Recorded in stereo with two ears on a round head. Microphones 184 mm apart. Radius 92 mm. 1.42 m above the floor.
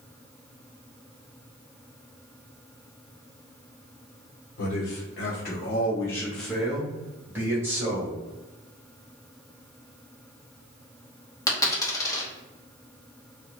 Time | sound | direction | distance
4.6 | a man speaking | 60° left (ahead or behind) | 0.8 m
11.5 | a dropped coin | 15° left (ahead or behind) | 0.8 m